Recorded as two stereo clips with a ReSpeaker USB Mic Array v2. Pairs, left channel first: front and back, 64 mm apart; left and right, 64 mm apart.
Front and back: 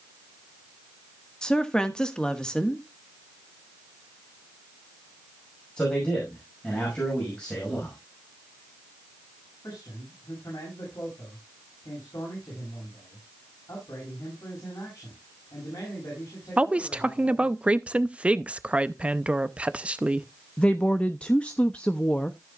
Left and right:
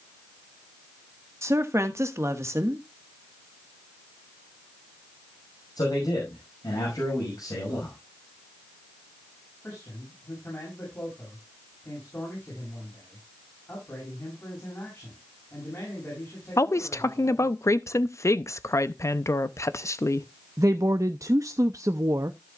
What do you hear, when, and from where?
1.4 s a woman speaking: 75° right, 1.3 m
5.8 s a man speaking: 75° left, 5.5 m
9.6 s a man speaking: 35° left, 7 m
16.6 s a woman speaking: 115° left, 0.5 m
20.6 s a woman speaking: 70° right, 0.6 m